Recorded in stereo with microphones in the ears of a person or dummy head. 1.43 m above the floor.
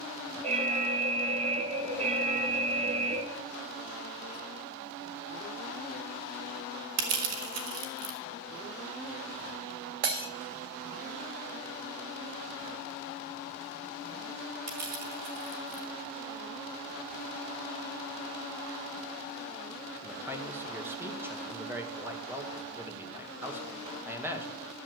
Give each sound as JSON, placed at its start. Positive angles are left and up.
{"t": 0.4, "sound": "an alarm", "side_deg": -25, "distance_m": 0.7}
{"t": 7.0, "sound": "crushing", "side_deg": -75, "distance_m": 1.7}
{"t": 10.0, "sound": "breaking glass", "side_deg": -50, "distance_m": 1.4}
{"t": 14.7, "sound": "crushing", "side_deg": -50, "distance_m": 1.7}
{"t": 20.0, "sound": "a man speaking", "side_deg": -5, "distance_m": 1.7}